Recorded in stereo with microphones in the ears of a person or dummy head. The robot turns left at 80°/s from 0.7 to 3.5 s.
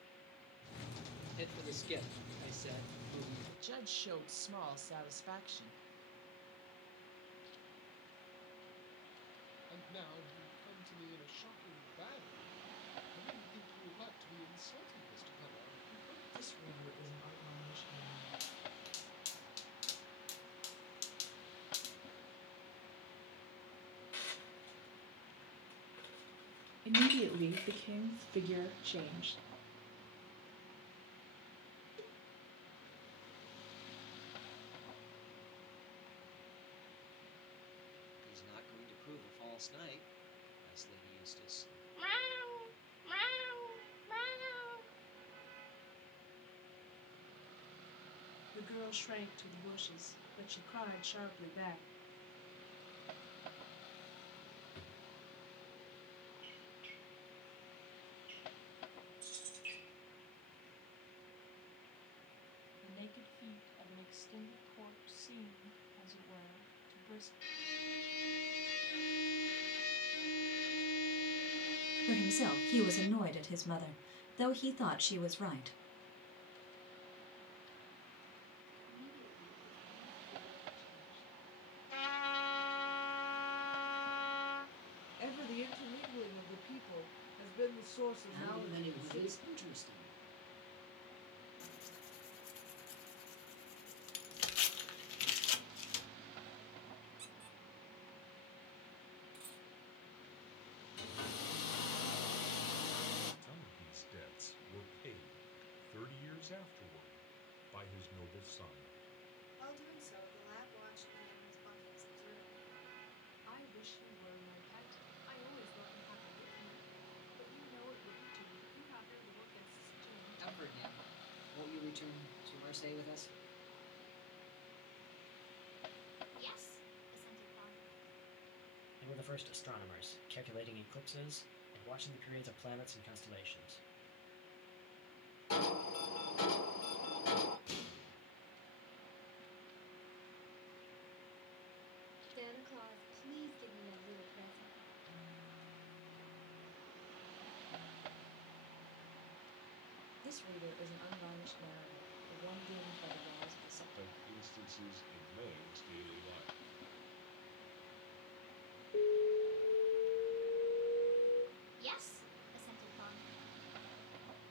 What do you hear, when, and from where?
1.4 s a man speaking: 50° left, 1.3 m; by 3.4 s 110° right, 1.3 m
3.5 s a woman speaking: 80° right, 0.7 m
9.7 s a man speaking: 25° left (ahead or behind), 1.0 m
16.3 s a woman speaking: 80° left, 3.5 m
18.4 s a pop: 70° left (ahead or behind), 1.6 m
24.1 s dishes clattering: 20° left (ahead or behind), 0.8 m
26.9 s a woman speaking: 60° right (ahead or behind), 1.2 m
32.0 s a cowbell: 30° right (ahead or behind), 0.7 m
38.3 s a man speaking: 25° left (ahead or behind), 0.7 m
42.0 s a cat meowing: centre (ahead or behind), 0.7 m
48.5 s a woman speaking: 75° left (ahead or behind), 1.3 m
54.8 s a drawer: 35° left (ahead or behind), 0.7 m
56.4 s a squeak: 10° right (ahead or behind), 0.9 m
59.2 s keys jangling: 40° right (ahead or behind), 1.1 m
62.8 s a woman speaking: 20° left (ahead or behind), 1.1 m
67.4 s a violin: 70° left (ahead or behind), 1.6 m
72.1 s a woman speaking: 75° left (ahead or behind), 1.9 m
78.9 s a woman speaking: 80° left, 3.5 m
81.9 s a trumpet: 60° left (ahead or behind), 2 m
85.2 s a woman speaking: 65° left (ahead or behind), 0.9 m
88.3 s a man speaking: 70° right (ahead or behind), 1.3 m
91.6 s tearing paper: 70° left (ahead or behind), 1.0 m
97.2 s a squeak: 40° right (ahead or behind), 0.8 m
99.3 s a dropped coin: 25° right (ahead or behind), 0.9 m
101.0 s a hair dryer: 70° left (ahead or behind), 3 m
103.4 s a man speaking: 10° left (ahead or behind), 1.0 m
109.6 s a woman speaking: 80° left, 3.5 m
113.5 s a woman speaking: 85° left, 1.6 m
120.4 s a man speaking: 65° left (ahead or behind), 1.9 m
126.4 s a woman speaking: 75° left (ahead or behind), 1.6 m
129.0 s a man speaking: 40° left (ahead or behind), 0.8 m
135.5 s an alarm: 85° left, 3 m
137.7 s an explosion: 80° left, 2 m
142.3 s a woman speaking: 25° right (ahead or behind), 0.8 m
145.1 s a phone buzzing: 65° left (ahead or behind), 2.0 m
150.2 s a woman speaking: 75° right (ahead or behind), 1.2 m
153.9 s a man speaking: 45° right (ahead or behind), 0.9 m
158.9 s an alarm: 80° left, 2 m
161.8 s a woman speaking: 65° right (ahead or behind), 1.2 m